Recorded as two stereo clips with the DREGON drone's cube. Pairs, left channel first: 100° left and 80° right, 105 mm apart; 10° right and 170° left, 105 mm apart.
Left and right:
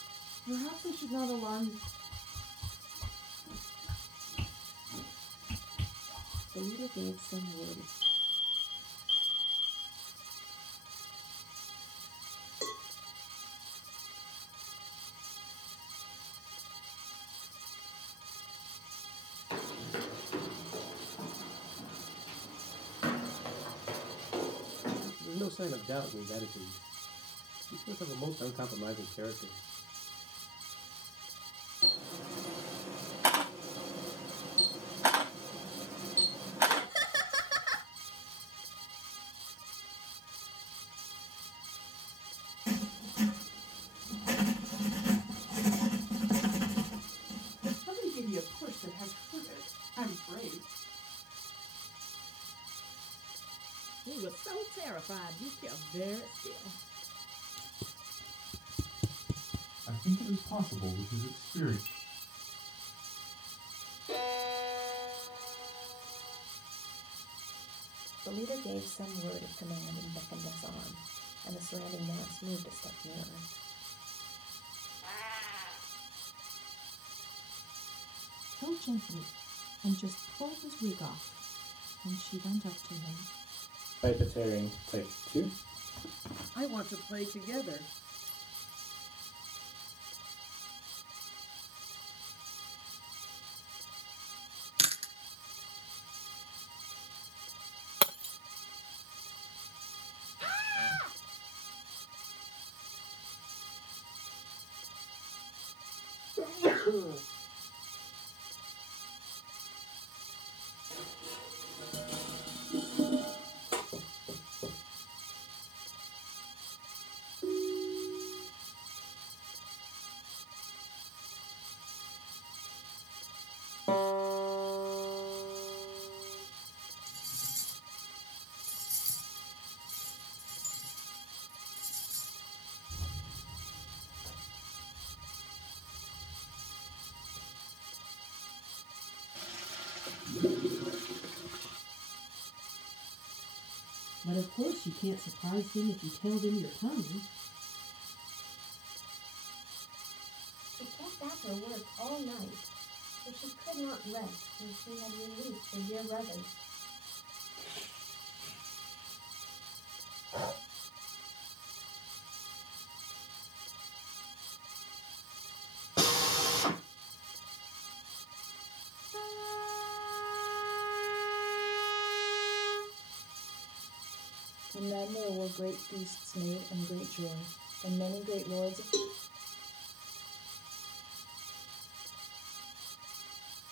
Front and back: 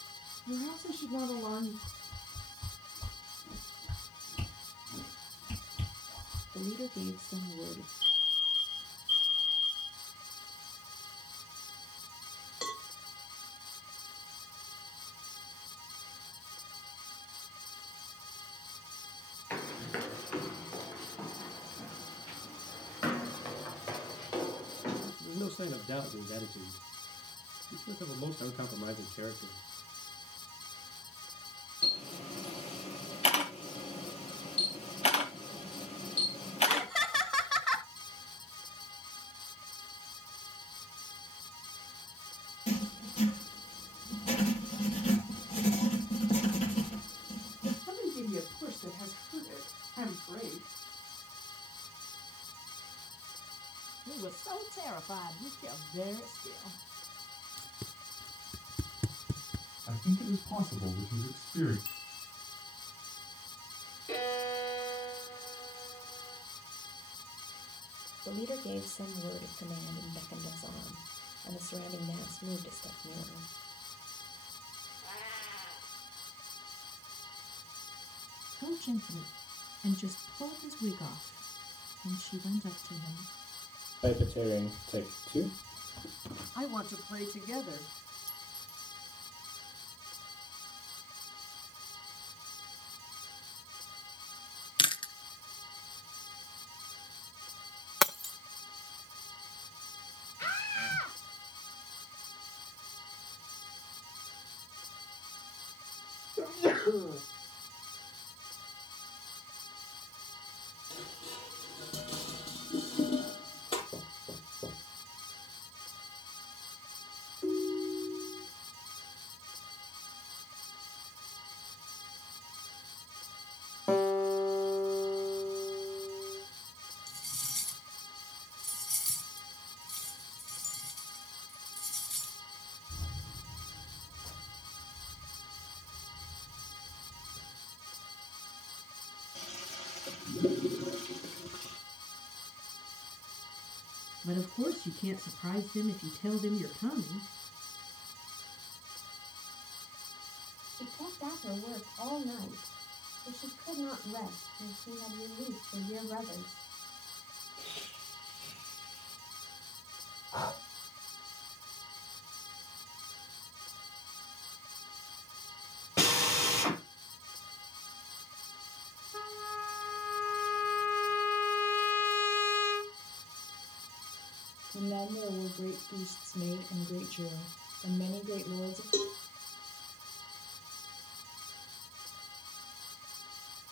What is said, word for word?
Perhaps I should not alarm you. The leader gave some words. There's no sign of doubt in his attitude. He was of a most uncompromising character. Somebody gave me a push that has hurt it. I'm afraid. We were so terrified you kept very still. I think it is possible with his experience. The leader gave some word of command and beckoned us on, and the surrounding mass moved a step nearer. Go gently, and just pull his wig off. And she went up to him. Puppeteering, take two. I want to play together. But of course you can't surprise them if you tell them you're coming. She kept after work all night, for she could not rest till she had released her dear brothers. And then there were great feasts made and great joy, and many great lords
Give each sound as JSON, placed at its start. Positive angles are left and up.
{"t": 0.5, "sound": "a woman speaking", "azimuth_deg": 0, "distance_m": 5.0}
{"t": 1.8, "sound": "a whoosh", "azimuth_deg": 30, "distance_m": 8.0}
{"t": 6.5, "sound": "a woman speaking", "azimuth_deg": 65, "distance_m": 4.5}
{"t": 8.0, "sound": "a fire alarm", "azimuth_deg": -5, "distance_m": 2.5}
{"t": 12.6, "sound": "a cowbell", "azimuth_deg": -110, "distance_m": 1.3}
{"t": 19.5, "sound": "running footsteps", "azimuth_deg": 60, "distance_m": 6.5}
{"t": 25.2, "sound": "a man speaking", "azimuth_deg": -35, "distance_m": 3.0}
{"t": 31.8, "sound": "a camera shutter", "azimuth_deg": -15, "distance_m": 2.5}
{"t": 36.7, "sound": "laughter", "azimuth_deg": -95, "distance_m": 1.8}
{"t": 42.7, "sound": "writing", "azimuth_deg": -15, "distance_m": 4.5}
{"t": 47.9, "sound": "a woman speaking", "azimuth_deg": 35, "distance_m": 8.5}
{"t": 54.1, "sound": "a woman speaking", "azimuth_deg": -20, "distance_m": 1.1}
{"t": 57.6, "sound": "tape being pulled", "azimuth_deg": 105, "distance_m": 0.7}
{"t": 59.9, "sound": "a man speaking", "azimuth_deg": 55, "distance_m": 5.0}
{"t": 61.9, "sound": "a chime", "azimuth_deg": -5, "distance_m": 2.5}
{"t": 64.1, "sound": "a violin", "azimuth_deg": -65, "distance_m": 2.5}
{"t": 68.2, "sound": "a woman speaking", "azimuth_deg": -30, "distance_m": 4.5}
{"t": 75.0, "sound": "a cat meowing", "azimuth_deg": 20, "distance_m": 3.5}
{"t": 78.6, "sound": "a woman speaking", "azimuth_deg": -70, "distance_m": 3.0}
{"t": 84.0, "sound": "tearing paper", "azimuth_deg": 35, "distance_m": 4.0}
{"t": 86.5, "sound": "a man speaking", "azimuth_deg": 40, "distance_m": 1.6}
{"t": 88.3, "sound": "a clink", "azimuth_deg": 5, "distance_m": 2.5}
{"t": 94.8, "sound": "chewing", "azimuth_deg": -55, "distance_m": 0.8}
{"t": 98.0, "sound": "breaking glass", "azimuth_deg": -100, "distance_m": 0.7}
{"t": 100.4, "sound": "a scream", "azimuth_deg": -65, "distance_m": 3.0}
{"t": 106.4, "sound": "a sneeze", "azimuth_deg": 40, "distance_m": 6.0}
{"t": 110.9, "sound": "dishes clattering", "azimuth_deg": -45, "distance_m": 4.0}
{"t": 113.9, "sound": "knocking", "azimuth_deg": 35, "distance_m": 7.0}
{"t": 117.4, "sound": "a ringtone", "azimuth_deg": 55, "distance_m": 3.0}
{"t": 123.9, "sound": "a guitar", "azimuth_deg": 65, "distance_m": 3.0}
{"t": 127.1, "sound": "cutlery clinking", "azimuth_deg": -95, "distance_m": 1.0}
{"t": 132.9, "sound": "keys jangling", "azimuth_deg": 55, "distance_m": 7.0}
{"t": 139.3, "sound": "a toilet flushing", "azimuth_deg": -5, "distance_m": 3.0}
{"t": 144.2, "sound": "a woman speaking", "azimuth_deg": 75, "distance_m": 2.5}
{"t": 150.7, "sound": "a woman speaking", "azimuth_deg": 45, "distance_m": 8.5}
{"t": 157.6, "sound": "laughter", "azimuth_deg": 0, "distance_m": 4.0}
{"t": 160.3, "sound": "breathing", "azimuth_deg": -55, "distance_m": 0.9}
{"t": 166.0, "sound": "a drill", "azimuth_deg": 55, "distance_m": 4.5}
{"t": 169.1, "sound": "a trumpet", "azimuth_deg": 55, "distance_m": 2.0}
{"t": 174.7, "sound": "a woman speaking", "azimuth_deg": -15, "distance_m": 4.0}
{"t": 178.9, "sound": "a cowbell", "azimuth_deg": 55, "distance_m": 2.0}